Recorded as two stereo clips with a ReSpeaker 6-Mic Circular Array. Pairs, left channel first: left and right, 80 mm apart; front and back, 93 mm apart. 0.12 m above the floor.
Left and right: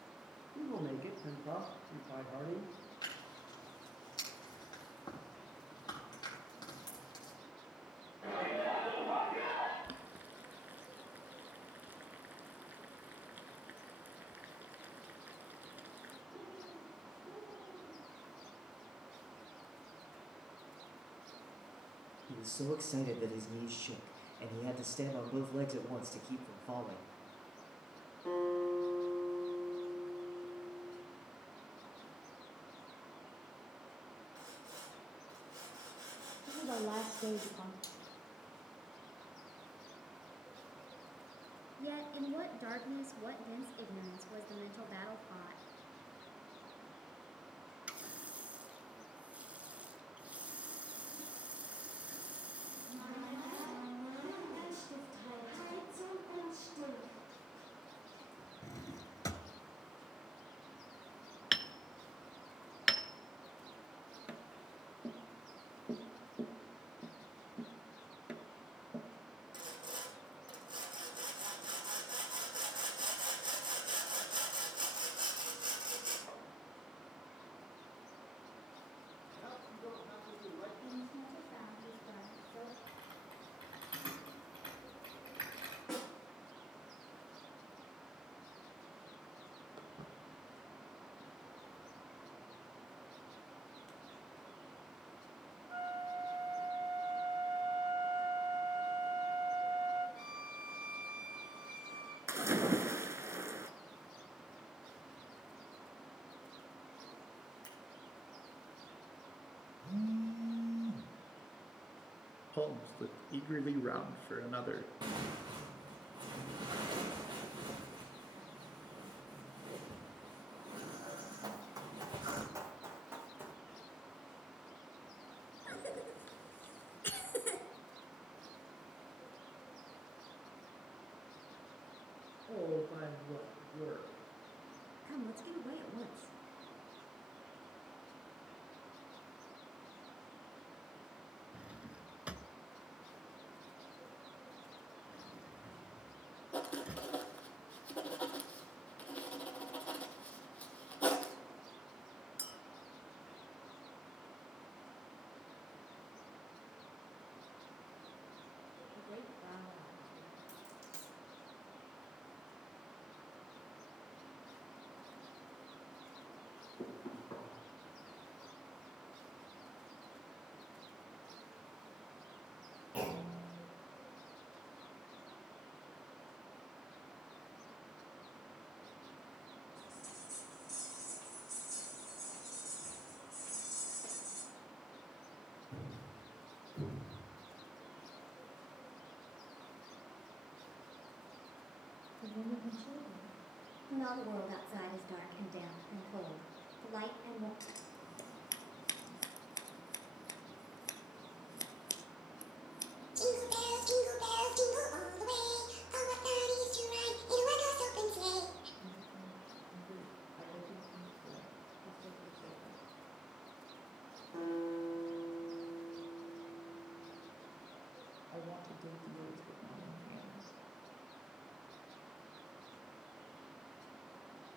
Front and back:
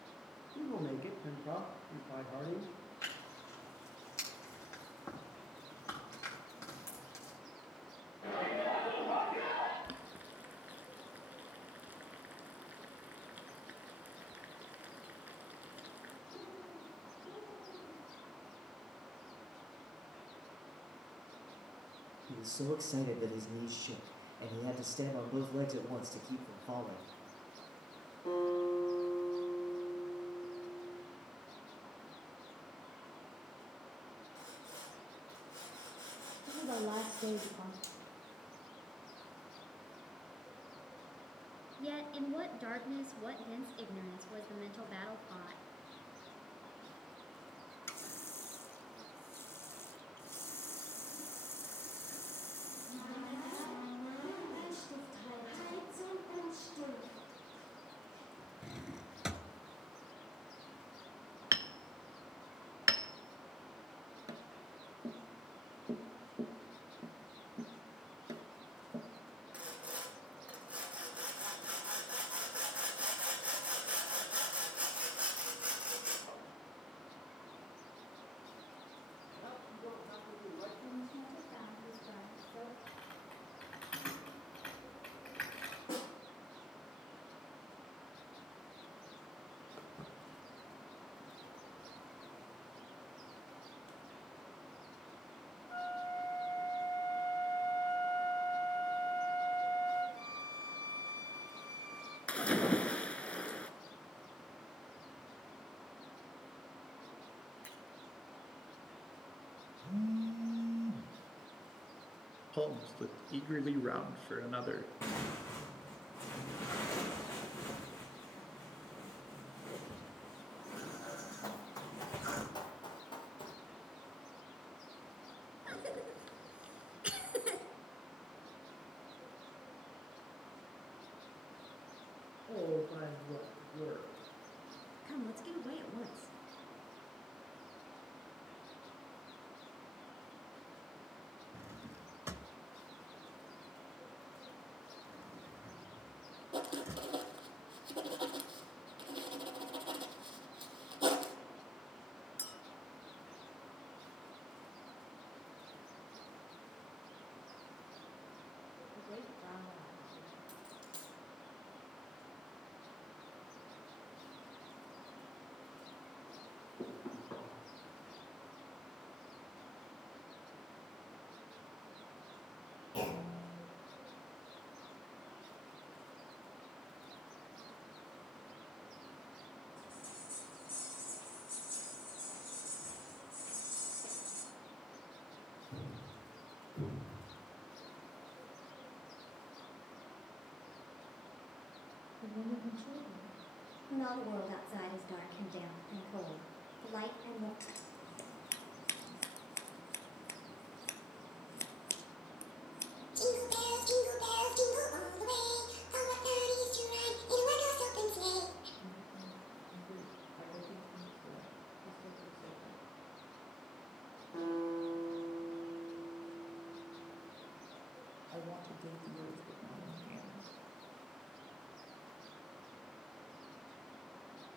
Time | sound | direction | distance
0.6 | a man speaking | 50° right | 2.5 m
3.0 | tearing paper | 60° left | 5.5 m
8.2 | a shout | 15° right | 4.5 m
9.8 | boiling | 130° right | 0.9 m
16.3 | a bird | 60° right | 4.5 m
22.3 | a man speaking | 140° right | 2.5 m
28.2 | a guitar | 15° left | 7 m
34.4 | sawing | 50° right | 7 m
36.5 | a woman speaking | 165° right | 2.5 m
37.8 | frying | 55° left | 1.2 m
41.8 | a woman speaking | 110° right | 1.2 m
47.9 | a running tap | 35° right | 1.0 m
52.7 | a cupboard door | 55° right | 6 m
58.6 | a drawer | 100° left | 0.8 m
61.5 | hammering | straight behind | 0.6 m
64.3 | tapping | 160° right | 1.1 m
69.5 | sawing | 105° right | 2.5 m
76.3 | tapping | 25° left | 5 m
79.3 | a man speaking | 5° left | 5.5 m
80.8 | a woman speaking | 45° left | 2.5 m
82.9 | typing on a keyboard | 80° right | 4 m
85.9 | a snare drum | 5° left | 7 m
89.8 | footsteps | 70° right | 1.8 m
95.7 | a flute | 40° right | 4.5 m
100.2 | a violin | 100° right | 3.5 m
102.3 | a splash | 70° right | 0.9 m
107.6 | scissors | 65° left | 4 m
109.8 | a phone buzzing | 130° right | 1.8 m
112.5 | a man speaking | 80° left | 1.1 m
115.0 | tearing paper | 60° right | 3 m
121.4 | running footsteps | 55° right | 3 m
125.7 | a cough | 120° left | 1.1 m
132.5 | a woman speaking | 35° right | 2.0 m
135.1 | a woman speaking | 80° right | 1.2 m
141.5 | a drawer | 150° right | 0.5 m
146.5 | writing | 160° left | 1.5 m
152.4 | a clink | 50° right | 1.4 m
158.9 | a woman speaking | 75° right | 3.5 m
160.5 | a dropped coin | 145° right | 3.5 m
166.8 | knocking | 60° left | 5 m
172.9 | a clunk | 20° right | 8 m
179.8 | a bell | straight ahead | 7.5 m
185.7 | a thud | 35° right | 7 m
192.2 | a woman speaking | 155° right | 3 m
193.9 | a woman speaking | 50° right | 2.5 m
197.6 | scissors | 55° left | 0.9 m
203.2 | singing | 10° right | 2.5 m
208.8 | a woman speaking | 15° right | 2 m
214.3 | a guitar | 45° right | 6.5 m
218.3 | a woman speaking | 120° right | 2 m